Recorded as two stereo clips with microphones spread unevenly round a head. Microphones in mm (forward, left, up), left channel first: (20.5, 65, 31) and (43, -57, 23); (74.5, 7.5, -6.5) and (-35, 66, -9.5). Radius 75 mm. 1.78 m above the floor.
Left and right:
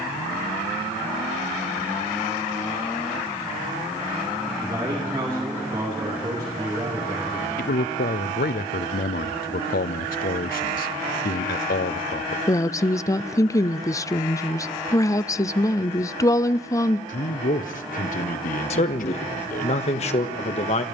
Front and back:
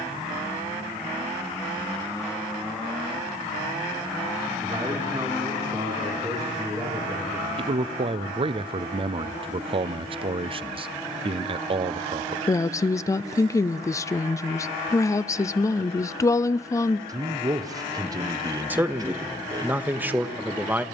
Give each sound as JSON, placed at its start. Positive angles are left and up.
{"t": 4.6, "sound": "a man speaking", "azimuth_deg": -145, "distance_m": 4.0}
{"t": 7.6, "sound": "a man speaking", "azimuth_deg": 105, "distance_m": 0.5}
{"t": 12.5, "sound": "a woman speaking", "azimuth_deg": 35, "distance_m": 0.5}
{"t": 17.1, "sound": "a man speaking", "azimuth_deg": 95, "distance_m": 1.3}
{"t": 18.7, "sound": "a man speaking", "azimuth_deg": 80, "distance_m": 1.6}